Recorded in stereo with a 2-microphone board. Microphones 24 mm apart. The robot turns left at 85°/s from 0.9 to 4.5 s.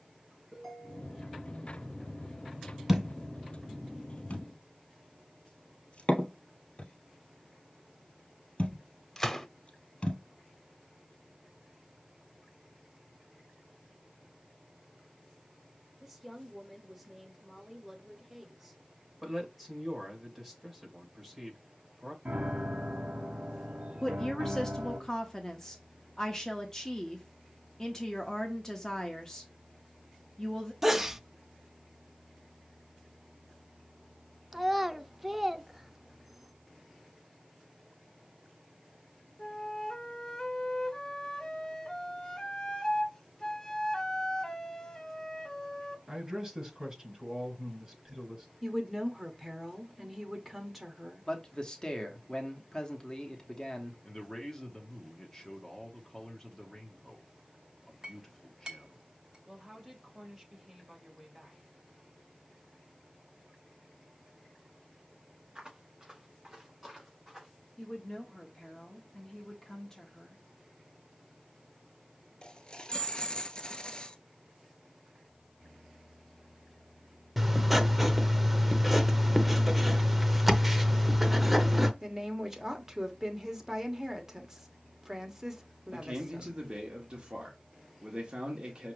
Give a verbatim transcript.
This young woman was named Molly Ludwig Hayes. But let Signora, the distressed one, proceed. For put irresistible confidence I shall achieve into your ardent desires. You will... I want a pig. I address this question to all whom this pitiless... You would know her peril, and he would come to her. But the stare, when presently it began. In the rays of the moon it showed all the colors of the rainbow, a beautiful gem. Well, how did Cornish behave on your way back? You would know her peril, and he would come to her. The name which ought to have been his by inheritance, Francis Levison. They came into the bay of Defar, where they found a ketch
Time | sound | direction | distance
0.5 | a ringtone | 160° left | 3 m
2.9 | a thud | 10° right (ahead or behind) | 1.1 m
9.2 | a gunshot | 15° left (ahead or behind) | 0.5 m
16.0 | a woman speaking | 5° right (ahead or behind) | 2.5 m
19.2 | a man speaking | 5° right (ahead or behind) | 2 m
22.2 | a piano | 60° right (ahead or behind) | 1.2 m
24.0 | a woman speaking | 20° left (ahead or behind) | 0.9 m
30.8 | a sneeze | 15° right (ahead or behind) | 0.6 m
34.5 | a child speaking | 10° right (ahead or behind) | 0.6 m
39.4 | a flute | 20° left (ahead or behind) | 0.7 m
46.1 | a man speaking | 25° right (ahead or behind) | 4 m
48.6 | a woman speaking | 5° right (ahead or behind) | 0.9 m
51.3 | a man speaking | 30° left (ahead or behind) | 1.0 m
54.0 | a man speaking | 10° left (ahead or behind) | 1.0 m
58.0 | a clink | 35° right (ahead or behind) | 1.7 m
59.5 | a woman speaking | 5° right (ahead or behind) | 3 m
65.5 | footsteps | 25° right (ahead or behind) | 4 m
67.8 | a woman speaking | 20° left (ahead or behind) | 1.2 m
72.4 | a dropped coin | 40° left (ahead or behind) | 0.7 m
77.4 | writing | 5° right (ahead or behind) | 0.6 m
82.0 | a woman speaking | 20° right (ahead or behind) | 1.1 m
85.9 | a man speaking | 40° right (ahead or behind) | 1.4 m